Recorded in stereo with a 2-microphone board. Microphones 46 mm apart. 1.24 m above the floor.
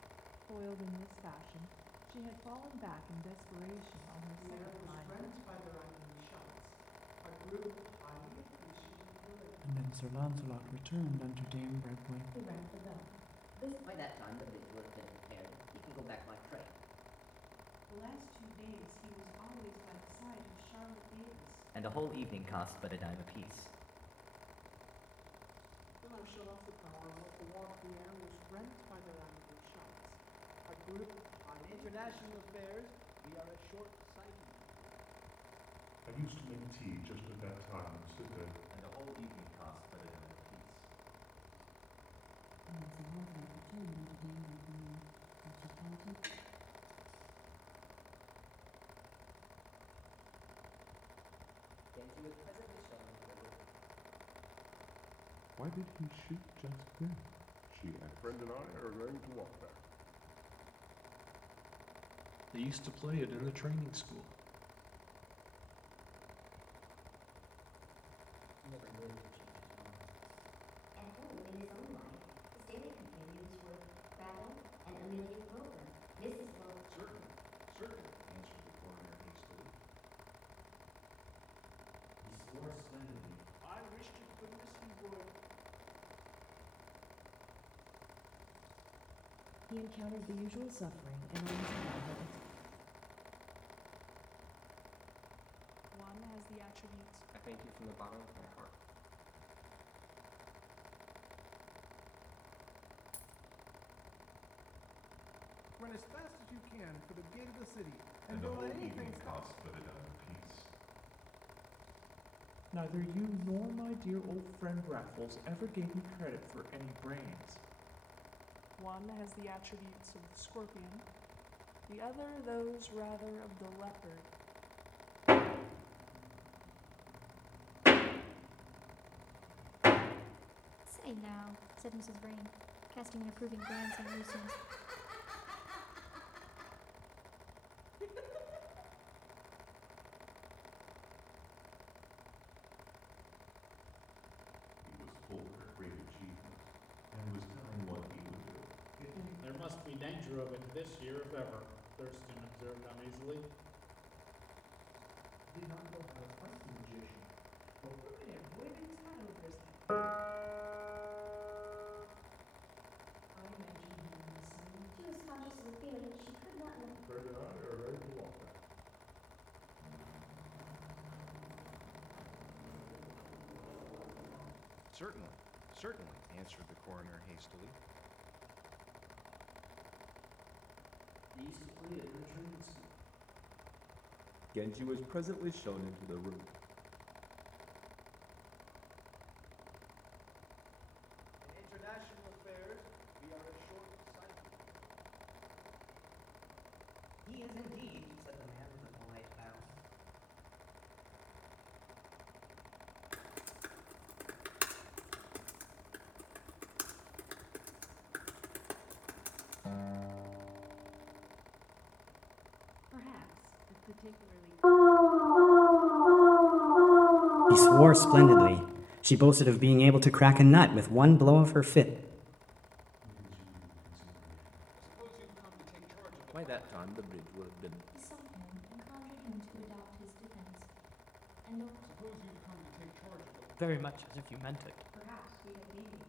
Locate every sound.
0.5 s a woman speaking: 70° right (ahead or behind), 0.8 m
4.4 s a woman speaking: 65° left (ahead or behind), 7.5 m
9.6 s a woman speaking: 30° right (ahead or behind), 0.9 m
12.3 s a woman speaking: 40° left (ahead or behind), 5.5 m
13.8 s a man speaking: 85° left, 2.5 m
17.9 s a woman speaking: 25° left (ahead or behind), 8.5 m
21.8 s a man speaking: 40° left (ahead or behind), 1.0 m
26.0 s a woman speaking: 85° left, 3 m
27.8 s a woman speaking: 85° right, 1.7 m
31.6 s a man speaking: 35° right (ahead or behind), 1.4 m
36.1 s a man speaking: 45° left (ahead or behind), 4 m
38.7 s a man speaking: 10° right (ahead or behind), 6.5 m
42.7 s a woman speaking: 65° right (ahead or behind), 8.5 m
46.2 s tapping: 60° right (ahead or behind), 1.5 m
51.9 s a man speaking: 80° left, 5 m
55.6 s a man speaking: 75° right (ahead or behind), 0.7 m
58.1 s a man speaking: 55° left (ahead or behind), 1.0 m
62.5 s a man speaking: 25° right (ahead or behind), 1.1 m
68.6 s a man speaking: 75° right (ahead or behind), 2.5 m
71.0 s a woman speaking: 15° left (ahead or behind), 4 m
76.9 s a man speaking: 20° right (ahead or behind), 10 m
82.2 s a man speaking: 75° left (ahead or behind), 5.5 m
83.6 s a woman speaking: 5° left (ahead or behind), 3 m
89.7 s a woman speaking: 20° right (ahead or behind), 0.8 m
91.3 s an explosion: 20° left (ahead or behind), 0.7 m
95.9 s a woman speaking: centre (ahead or behind), 1.0 m
97.3 s a man speaking: 30° left (ahead or behind), 1.4 m
103.1 s a dropped coin: 50° left (ahead or behind), 0.7 m
105.8 s a man speaking: 55° left (ahead or behind), 0.8 m
108.3 s a man speaking: 25° left (ahead or behind), 5.5 m
112.7 s a woman speaking: 75° right (ahead or behind), 1.3 m
118.8 s a woman speaking: 50° left (ahead or behind), 0.8 m
125.3 s hammering: 70° right (ahead or behind), 1.2 m
130.9 s a woman speaking: 10° left (ahead or behind), 1.0 m
133.6 s laughter: 10° left (ahead or behind), 1.9 m
138.0 s a giggle: 30° left (ahead or behind), 3.5 m
144.8 s a man speaking: 85° left, 9.5 m
149.4 s a man speaking: 5° left (ahead or behind), 2 m
155.5 s a man speaking: 55° right (ahead or behind), 7.5 m
158.0 s a woman speaking: centre (ahead or behind), 7 m
159.9 s a piano: 25° left (ahead or behind), 1.1 m
163.3 s a woman speaking: 10° left (ahead or behind), 3.5 m
164.9 s a woman speaking: 20° left (ahead or behind), 4 m
167.0 s a man speaking: 45° right (ahead or behind), 4 m
169.8 s footsteps: 40° right (ahead or behind), 6 m; by 174.5 s 30° right (ahead or behind), 8.5 m
174.9 s a man speaking: centre (ahead or behind), 0.6 m
181.3 s a man speaking: 50° right (ahead or behind), 7 m
184.5 s a man speaking: 85° right, 0.8 m
191.4 s a man speaking: 70° left (ahead or behind), 3 m
197.3 s a man speaking: 85° left, 4.5 m
203.1 s typing on a keyboard: 40° right (ahead or behind), 1.0 m
209.7 s a guitar: 50° left (ahead or behind), 1.7 m
212.9 s a woman speaking: 25° right (ahead or behind), 1.4 m
214.6 s an alarm: 20° left (ahead or behind), 0.5 m
217.5 s a man speaking: 60° right (ahead or behind), 0.5 m
223.0 s a man speaking: 25° right (ahead or behind), 5.5 m
224.8 s a man speaking: 30° left (ahead or behind), 3 m
226.3 s a man speaking: 50° right (ahead or behind), 0.7 m
227.9 s a woman speaking: 5° right (ahead or behind), 5.5 m
231.8 s a man speaking: 40° right (ahead or behind), 5 m
233.6 s a woman speaking: 55° left (ahead or behind), 0.5 m
234.9 s a woman speaking: 35° left (ahead or behind), 8.5 m